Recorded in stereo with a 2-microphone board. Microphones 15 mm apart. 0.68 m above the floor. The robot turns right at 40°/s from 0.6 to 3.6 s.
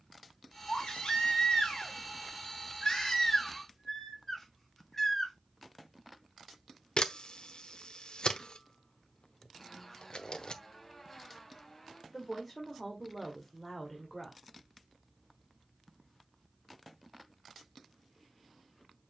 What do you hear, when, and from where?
0.7 s a baby crying: 50° left, 4 m; by 5.3 s 170° left, 4 m
7.0 s a camera shutter: 60° left (ahead or behind), 1.0 m
9.5 s a zipper: 5° left (ahead or behind), 3 m
12.1 s a woman speaking: 5° left (ahead or behind), 2 m